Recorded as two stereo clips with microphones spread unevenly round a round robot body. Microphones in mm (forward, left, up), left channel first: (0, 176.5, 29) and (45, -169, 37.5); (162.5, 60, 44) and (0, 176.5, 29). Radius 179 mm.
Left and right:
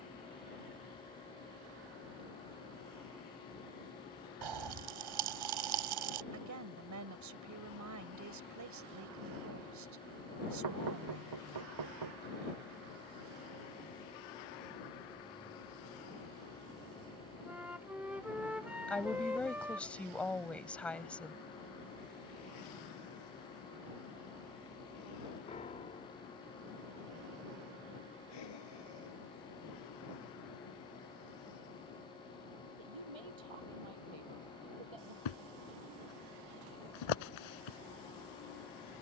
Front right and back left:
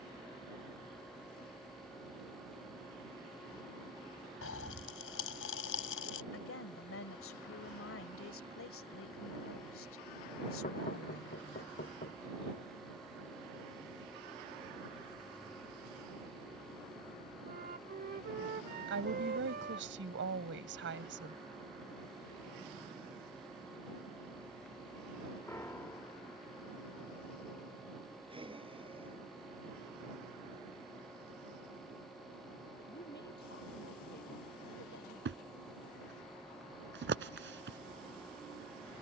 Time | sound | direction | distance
4.4 | a pop | 70° right | ?
6.3 | a woman speaking | 40° right | ?
10.6 | knocking | 95° right | ?
17.4 | a flute | 170° right | ?
18.9 | a woman speaking | 175° right | ?
25.5 | a piano | 40° left | ?
28.3 | breathing | 80° left | ?
32.8 | a woman speaking | 100° right | ?
35.2 | a thud | 110° left | ?